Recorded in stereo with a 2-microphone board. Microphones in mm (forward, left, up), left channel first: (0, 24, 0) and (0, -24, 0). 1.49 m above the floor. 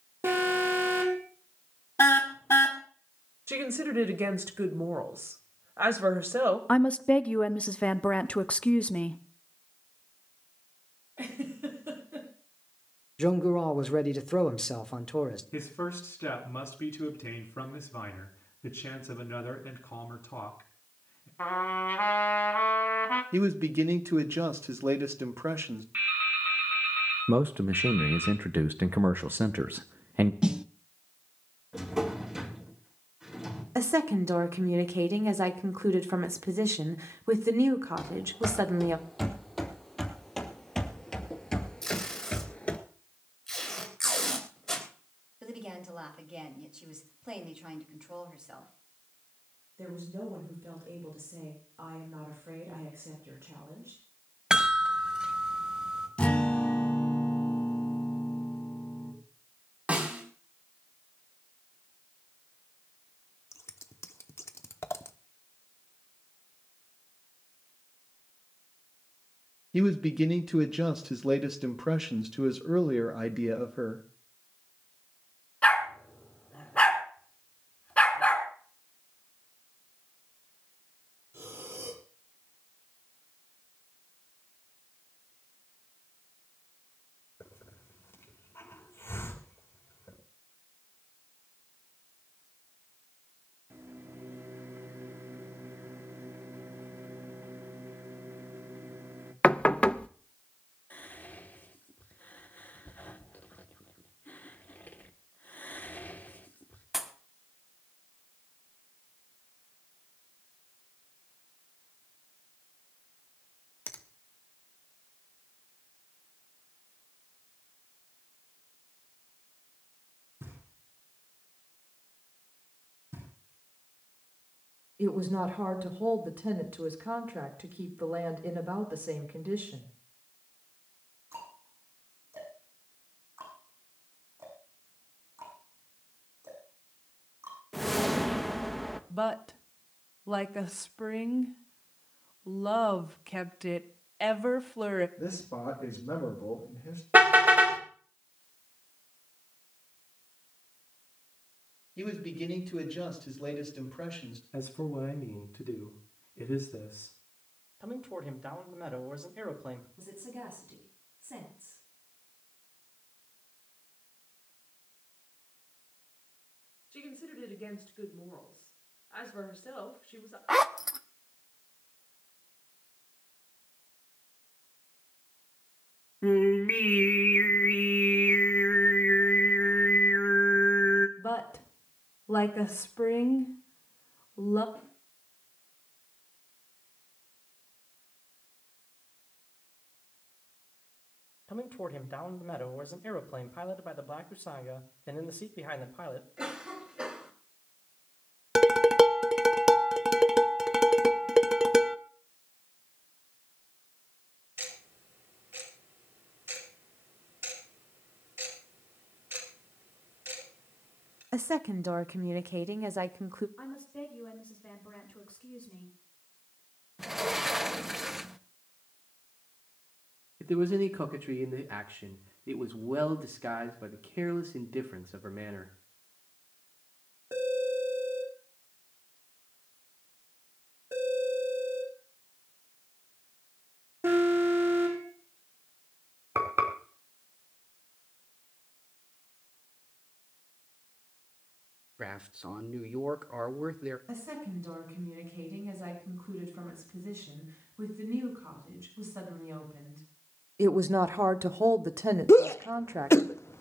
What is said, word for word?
She considered it against good morals. As for herself... I must beg you and Missus Van Brandt to excuse me. Jean Giraud was ready to throw himself on Torres. His first step must be to obtain from Miss Viner the chance of another and calmer talk. He was beginning to adjust his latest impressions. Most machinery is introduced in commercial centers, and... A second door communicating, as I concluded from its position, with the new cottage was suddenly up. Billy began to laugh again, yet she was plainly trying to control herself. There was no one who felt able to say, I am not afraid, I accept your challenge. He was beginning to adjust his latest impressions to his earlier idea of her. It was not hard to hold the tenant to his contract to keep the land in about the same condition. But, like a spring, love kept it ever flourishing. This spot is memorable in history. He was beginning to adjust his latest impressions. As for what I mean to do, it is this. Coming toward him down the meadow was an aeroplane. Was it sagacity? Sense? She considered it against good morals. As for herself, she was a... But, like a spring, love... Coming toward him down the meadow was an aeroplane piloted by the Black Usanga, and in the seat behind the pilot... A second door communicating as I conclude... I must beg you and Missus Van Brandt to excuse me. If there was any coquetry in the action, it was well disguised by the careless indifference of her manner. Drafts on New York are worth their... A second door communicating as I concluded from its position with the new cottage was suddenly opened. It was not hard to hold the tenant to his contract.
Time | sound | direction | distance
0.2 | an alarm | 65° right (ahead or behind) | 4 m
2.0 | a car horn | 65° left (ahead or behind) | 2 m
3.5 | a woman speaking | 60° right (ahead or behind) | 1.6 m
6.7 | a woman speaking | 30° left (ahead or behind) | 0.6 m
11.2 | a giggle | 55° right (ahead or behind) | 3.5 m
13.2 | a man speaking | 15° left (ahead or behind) | 1.0 m
15.5 | a man speaking | 75° left (ahead or behind) | 4 m
21.4 | a trumpet | 45° left (ahead or behind) | 2 m
23.3 | a man speaking | 65° right (ahead or behind) | 1.0 m
25.9 | dripping | 40° right (ahead or behind) | 8.5 m
27.3 | a man speaking | 50° right (ahead or behind) | 0.6 m
30.4 | a snare drum | 20° right (ahead or behind) | 0.5 m
31.7 | a drawer | 10° right (ahead or behind) | 3.5 m
33.8 | a woman speaking | 75° right (ahead or behind) | 1.1 m
38.0 | running footsteps | centre (ahead or behind) | 4.5 m
41.8 | tape being pulled | 10° left (ahead or behind) | 4 m
45.4 | a woman speaking | 20° right (ahead or behind) | 3 m
49.8 | a woman speaking | 70° right (ahead or behind) | 6.5 m
54.5 | a chime | 20° right (ahead or behind) | 4 m
56.2 | a guitar | 25° left (ahead or behind) | 6.5 m
59.9 | a snare drum | 30° right (ahead or behind) | 4.5 m
63.5 | scissors | 75° left (ahead or behind) | 0.9 m
69.7 | a man speaking | 10° right (ahead or behind) | 0.8 m
75.6 | a dog barking | 25° left (ahead or behind) | 4 m
81.3 | breathing | 75° right (ahead or behind) | 2.5 m
87.4 | a hiss | 65° left (ahead or behind) | 6 m
93.7 | a microwave | 60° right (ahead or behind) | 1.0 m
99.4 | knocking | 25° left (ahead or behind) | 0.6 m
100.9 | whispering | 40° left (ahead or behind) | 1.2 m
106.9 | a pop | 5° right (ahead or behind) | 1.2 m
113.9 | a finger snap | 45° left (ahead or behind) | 1.4 m
120.4 | knocking | 75° right (ahead or behind) | 9.5 m
125.0 | a woman speaking | 45° right (ahead or behind) | 1.9 m
131.3 | ticking | 80° right | 9 m
137.7 | a whoosh | centre (ahead or behind) | 0.7 m
139.1 | a woman speaking | centre (ahead or behind) | 0.9 m
145.2 | a man speaking | 75° left (ahead or behind) | 6 m
147.1 | a car horn | 40° right (ahead or behind) | 3.5 m
152.0 | a man speaking | 10° left (ahead or behind) | 8 m
154.5 | a man speaking | 60° left (ahead or behind) | 4 m
157.8 | a man speaking | 20° right (ahead or behind) | 2.5 m
160.0 | a woman speaking | 50° right (ahead or behind) | 9 m
166.9 | a woman speaking | 30° left (ahead or behind) | 5.5 m
170.5 | a zipper | 10° right (ahead or behind) | 0.7 m
176.2 | singing | 40° left (ahead or behind) | 1.3 m
181.2 | a woman speaking | 70° left (ahead or behind) | 1.9 m
184.8 | a snare drum | 45° right (ahead or behind) | 8 m
191.5 | a man speaking | 40° left (ahead or behind) | 1.6 m
196.4 | a cough | 20° right (ahead or behind) | 3 m
198.6 | dishes clattering | 10° right (ahead or behind) | 0.6 m
204.6 | ticking | 60° right (ahead or behind) | 5 m
211.3 | a woman speaking | 70° right (ahead or behind) | 0.6 m
213.6 | a woman speaking | 25° left (ahead or behind) | 6.5 m
217.0 | a sliding door | 10° right (ahead or behind) | 0.6 m
220.4 | a man speaking | 55° right (ahead or behind) | 1.2 m
227.3 | a phone ringing | 65° right (ahead or behind) | 2 m
234.0 | an alarm | 60° right (ahead or behind) | 6.5 m
236.3 | frying | 70° right (ahead or behind) | 3.5 m
242.0 | a man speaking | 20° right (ahead or behind) | 1.0 m
244.1 | a woman speaking | 75° right (ahead or behind) | 6.5 m
250.6 | a woman speaking | 75° right (ahead or behind) | 0.8 m
252.3 | a shout | 65° left (ahead or behind) | 0.6 m